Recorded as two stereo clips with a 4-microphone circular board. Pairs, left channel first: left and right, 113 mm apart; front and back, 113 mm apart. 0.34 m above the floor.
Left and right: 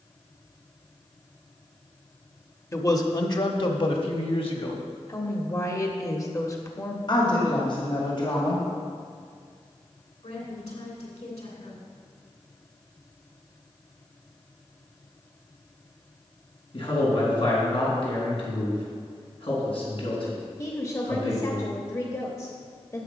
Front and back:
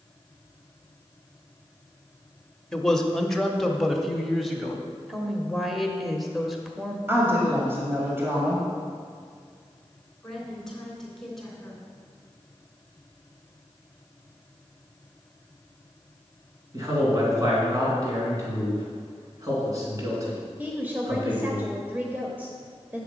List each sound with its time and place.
2.7 s a man speaking: 75° left, 0.9 m; by 4.9 s 90° left, 1.7 m
5.1 s a woman speaking: 90° left, 1.2 m
7.1 s a woman speaking: 120° left, 2 m
10.2 s a woman speaking: 85° left, 3 m
16.7 s a man speaking: 125° left, 4 m
20.6 s a woman speaking: 120° left, 1.0 m